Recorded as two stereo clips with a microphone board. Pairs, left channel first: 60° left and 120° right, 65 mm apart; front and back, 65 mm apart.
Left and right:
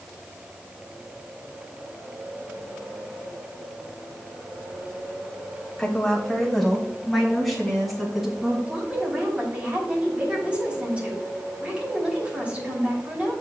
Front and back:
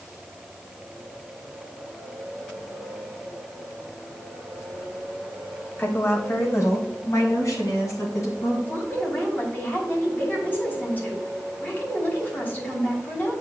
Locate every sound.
5.8 s a woman speaking: straight ahead, 0.9 m; by 8.6 s 35° right, 3 m
8.7 s a woman speaking: 55° right, 2.5 m